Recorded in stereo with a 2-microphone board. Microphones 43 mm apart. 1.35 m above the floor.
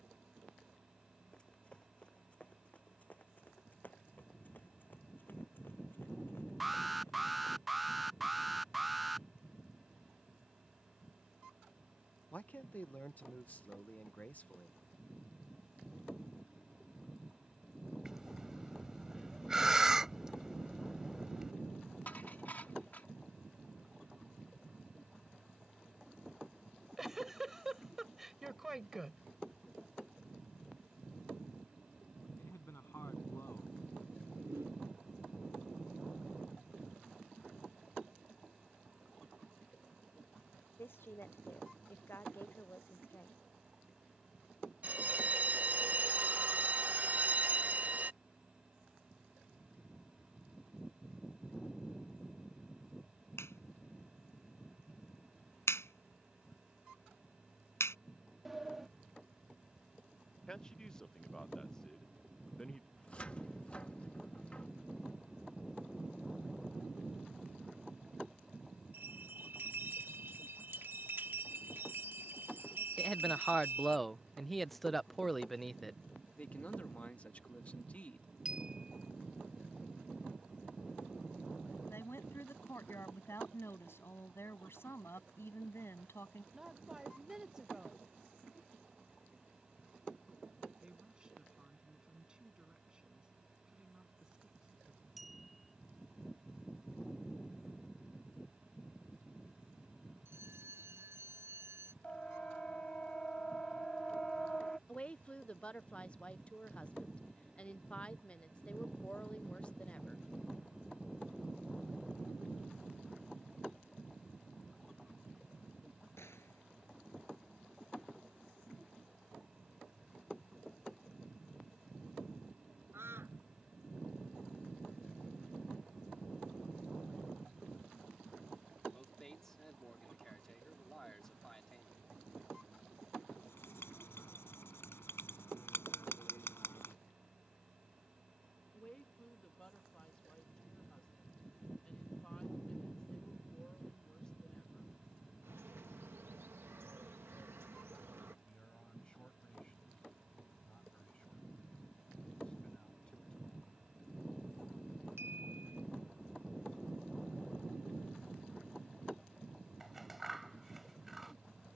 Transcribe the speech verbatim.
Why can't they learn to move slowly and gracefully? You're quite good. It had been a hard blow. This Jeanette failed. If God gave her was his strength. Can't you do something about that, Sid? Then he... It had been a hard blow, and he had stood up poorly beneath it. They can undermine such cliffs indeed. They went through the courtyard without notice, although there were some up even then talking. Not five minutes ago. They rushed upon him from two directions, cutting off the sticks of the way. Away flew the butterfly's wife to her husband, and in five minutes they were quarreling worse than ever. Both Bates and Morgan the caretaker were liars of high attainment. Away flew the butterfly's wife to her husband, and in five minutes they were quarreling worse than ever. We are on short rations. Not very short. Spin out till tomorrow.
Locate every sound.
1.3 s running footsteps: 25° left (ahead or behind); by 7.6 s 65° left (ahead or behind)
6.6 s an alarm: centre (ahead or behind)
12.3 s a man speaking: 40° left (ahead or behind)
18.1 s breathing: 15° right (ahead or behind)
22.1 s dishes clattering: 40° left (ahead or behind)
26.6 s a giggle: 5° right (ahead or behind)
32.4 s a man speaking: 70° left (ahead or behind)
34.1 s a whoosh: 80° right
40.8 s a woman speaking: 60° left (ahead or behind)
44.8 s a bell: 35° right (ahead or behind)
53.4 s a clap: 80° left
58.5 s a sliding door: 5° right (ahead or behind)
60.5 s a man speaking: 15° left (ahead or behind)
63.0 s a cupboard door: 30° left (ahead or behind)
68.9 s a bell: 55° right (ahead or behind)
73.0 s a man speaking: centre (ahead or behind)
76.3 s a man speaking: 35° left (ahead or behind)
78.5 s a clink: 25° right (ahead or behind)
81.9 s a woman speaking: 65° left (ahead or behind)
86.5 s a woman speaking: 10° right (ahead or behind)
90.8 s a woman speaking: 20° right (ahead or behind)
95.2 s a clink: centre (ahead or behind)
100.2 s a bell: 80° right
102.0 s a siren: 30° left (ahead or behind); by 104.8 s 20° left (ahead or behind)
104.9 s a woman speaking: 30° left (ahead or behind)
116.2 s a gunshot: 80° left
122.9 s a scream: 65° right (ahead or behind)
128.9 s a man speaking: 10° left (ahead or behind)
133.3 s writing: 70° left (ahead or behind)
138.7 s a woman speaking: 25° left (ahead or behind)
145.4 s a bird: 65° right (ahead or behind)
148.4 s a man speaking: 25° left (ahead or behind)
155.2 s a clink: 65° right (ahead or behind)
159.8 s scissors: centre (ahead or behind)